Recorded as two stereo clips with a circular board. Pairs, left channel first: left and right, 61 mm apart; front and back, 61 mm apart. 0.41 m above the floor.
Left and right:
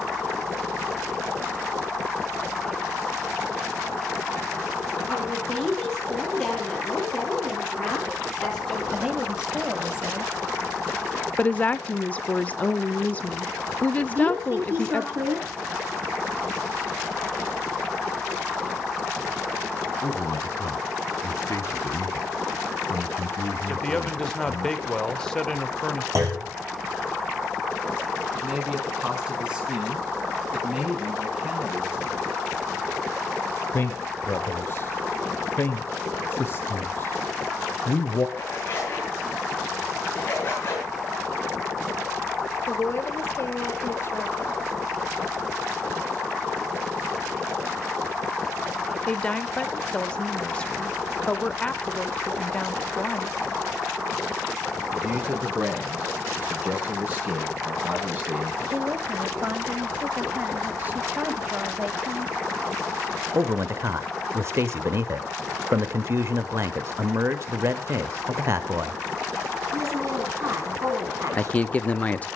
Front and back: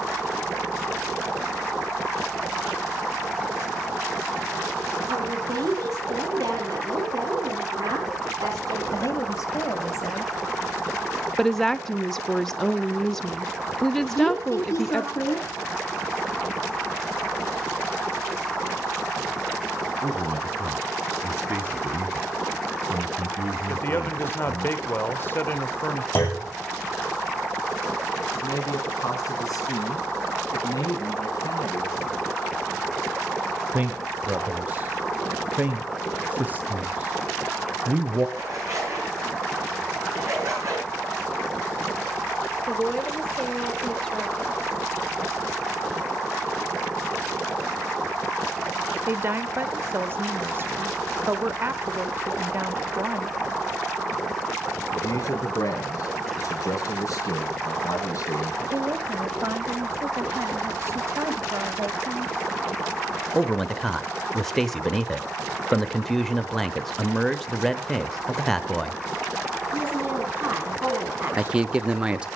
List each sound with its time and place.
5.1 s a woman speaking: 165° left, 9.5 m
8.9 s a woman speaking: 15° right, 2 m
11.4 s a woman speaking: 75° left, 0.8 m
14.1 s a woman speaking: 40° right, 5 m
20.0 s a man speaking: 130° left, 3.5 m
23.7 s a man speaking: 15° left, 1.5 m
26.1 s a clunk: 55° right, 5.5 m
28.3 s a man speaking: 15° right, 5 m
33.7 s a man speaking: 130° left, 1.3 m
38.4 s a zipper: 145° left, 8.5 m
42.7 s a woman speaking: 75° left, 1.9 m
49.1 s a woman speaking: 155° left, 1.0 m
54.9 s a man speaking: 30° right, 6.5 m
58.7 s a woman speaking: 145° right, 1.5 m
63.4 s a man speaking: 85° right, 1.2 m
69.7 s a woman speaking: 125° right, 4.5 m
71.4 s a man speaking: 125° left, 0.8 m